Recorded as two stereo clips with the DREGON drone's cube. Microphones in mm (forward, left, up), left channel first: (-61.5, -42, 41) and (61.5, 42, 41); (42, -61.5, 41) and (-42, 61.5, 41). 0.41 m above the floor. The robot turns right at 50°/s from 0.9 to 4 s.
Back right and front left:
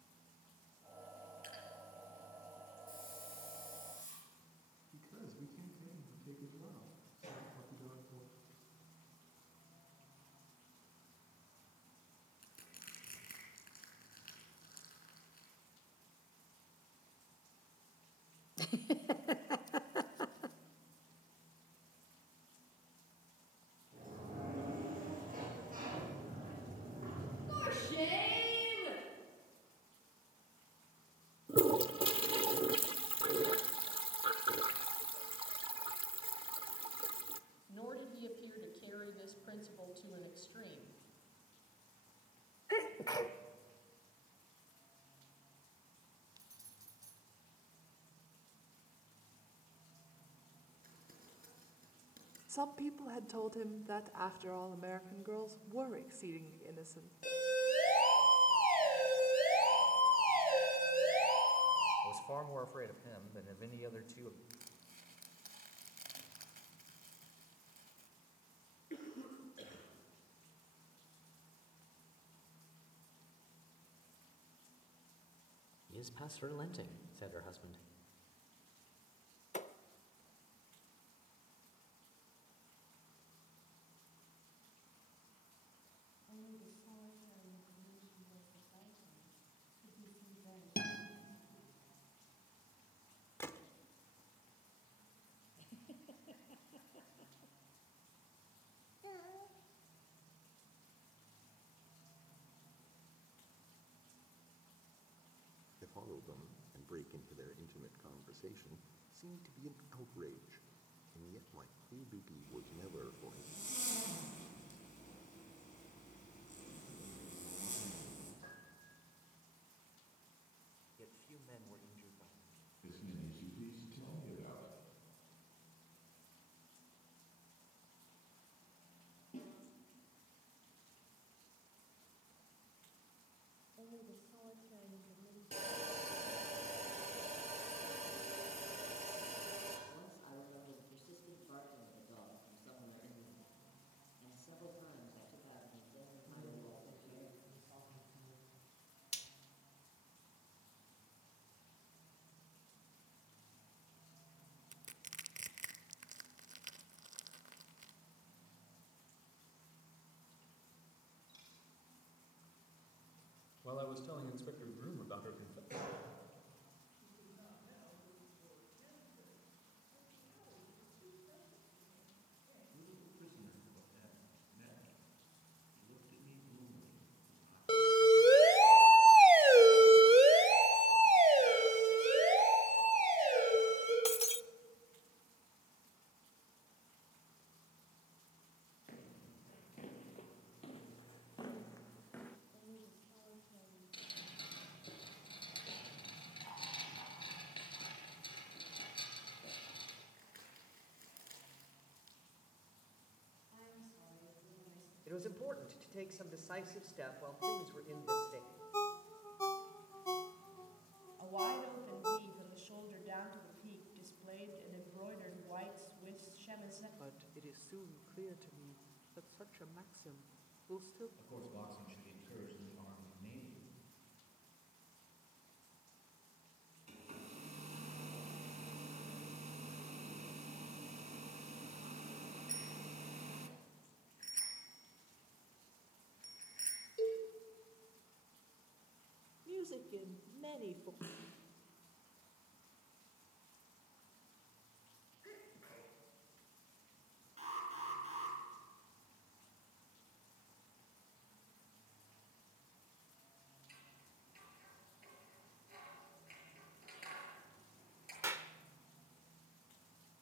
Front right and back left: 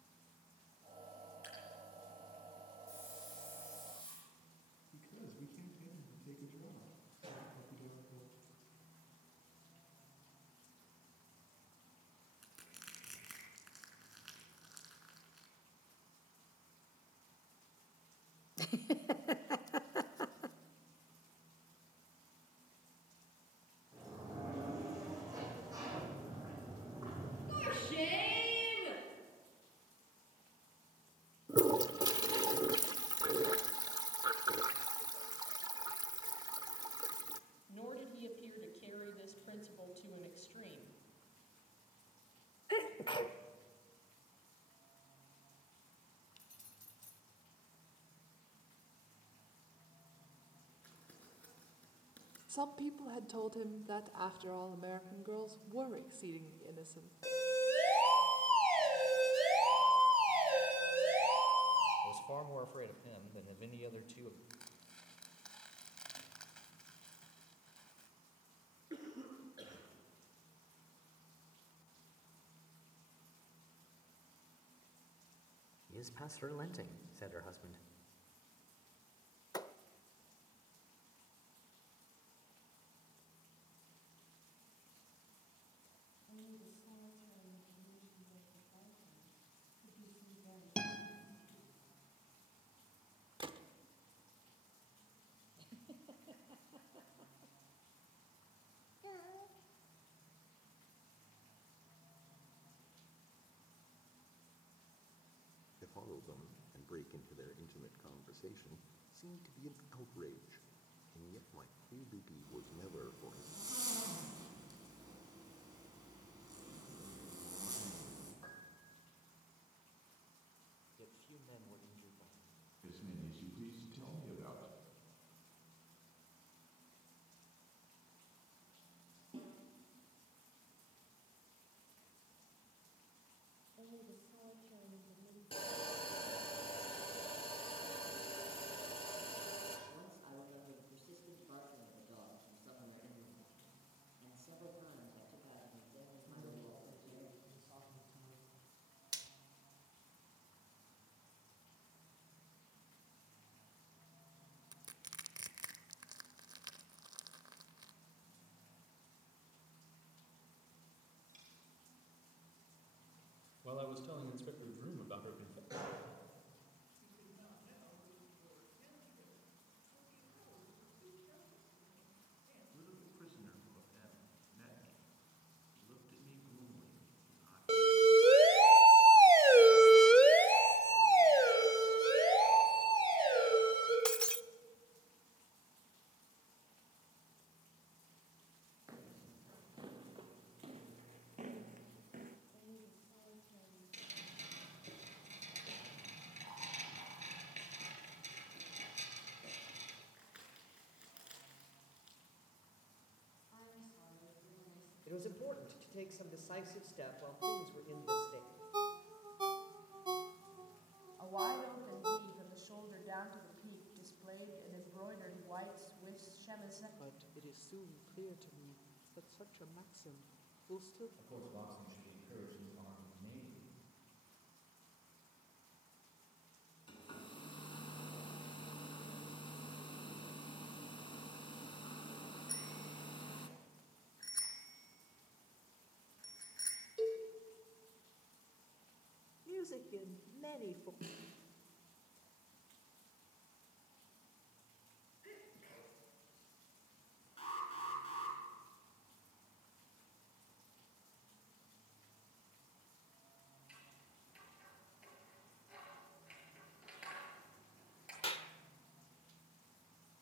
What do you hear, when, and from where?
1.4 s dripping: 50° left, 7.5 m; by 1.6 s 60° left, 7.5 m
2.9 s a hiss: 165° right, 7 m; by 4.3 s 110° right, 7 m
4.9 s a man speaking: 30° right, 4 m
7.2 s a gunshot: 175° left, 9 m
12.4 s crushing: 145° right, 4.5 m
18.6 s a giggle: 100° right, 0.6 m
23.9 s a sliding door: 60° left, 7.5 m
27.5 s a shout: 85° right, 7.5 m
31.5 s a toilet flushing: 70° left, 0.9 m
37.7 s a woman speaking: 90° right, 2.5 m
42.7 s a sneeze: 95° right, 1.1 m
46.4 s keys jangling: 30° right, 1.9 m
50.8 s crumpling: 25° left, 5.5 m
52.5 s a woman speaking: 95° left, 0.9 m
57.2 s a siren: 125° right, 4.5 m; by 61.9 s 165° right, 6 m
62.0 s a man speaking: 80° right, 1.4 m
64.5 s crushing: 30° left, 1.6 m
68.9 s a cough: 175° right, 8.5 m
75.9 s a man speaking: 115° right, 1.4 m
79.5 s a thud: 115° right, 0.5 m
86.3 s a woman speaking: 85° right, 3 m
90.8 s a guitar: 140° right, 3 m
93.4 s a gunshot: 150° left, 0.8 m
95.6 s a giggle: straight behind, 2.5 m
99.0 s a child speaking: 100° right, 1.0 m
105.8 s a man speaking: 15° right, 1.0 m
112.4 s a zipper: 170° right, 5 m
118.4 s a piano: 115° right, 4.5 m
121.0 s a man speaking: 75° right, 1.5 m
122.8 s a man speaking: 160° right, 3.5 m
129.3 s a snare drum: straight behind, 6.5 m
133.8 s a woman speaking: 100° left, 1.7 m
135.5 s sawing: 5° right, 4 m
139.9 s a man speaking: 170° left, 4.5 m
146.3 s a man speaking: 70° left, 3.5 m
149.1 s frying: 175° right, 0.9 m
154.7 s crushing: 65° left, 0.6 m
161.3 s a dropped coin: 95° left, 10 m
163.6 s a man speaking: 160° left, 1.7 m
165.7 s a gunshot: 60° left, 9 m
167.0 s a woman speaking: 100° left, 9.5 m
172.7 s a man speaking: 40° left, 6 m
177.7 s a siren: 165° left, 2.5 m; by 183.9 s straight ahead, 5.5 m
184.1 s breaking glass: 135° right, 0.5 m
188.9 s footsteps: 170° right, 2.5 m; by 192.4 s 135° left, 1.4 m
192.5 s a woman speaking: 90° right, 2.5 m
193.9 s dripping: 160° left, 3 m
200.1 s crumpling: 40° left, 7.5 m
203.5 s a woman speaking: straight ahead, 4.5 m
205.1 s a man speaking: 45° right, 1.4 m
207.4 s a ringtone: 160° left, 0.6 m
211.2 s a woman speaking: 60° left, 2.5 m
217.0 s a woman speaking: 35° right, 0.9 m
221.2 s a man speaking: 170° right, 8.5 m
226.9 s a hair dryer: straight ahead, 1.9 m
232.5 s a bicycle bell: 10° left, 3.5 m
237.0 s a cowbell: 150° right, 7 m
239.5 s a woman speaking: 5° left, 1.2 m
241.0 s a snare drum: 140° left, 3 m
245.2 s a sneeze: 80° right, 6 m
247.4 s an alarm: 5° right, 6 m
253.7 s scissors: 40° left, 8 m
258.2 s a clap: 30° right, 1.1 m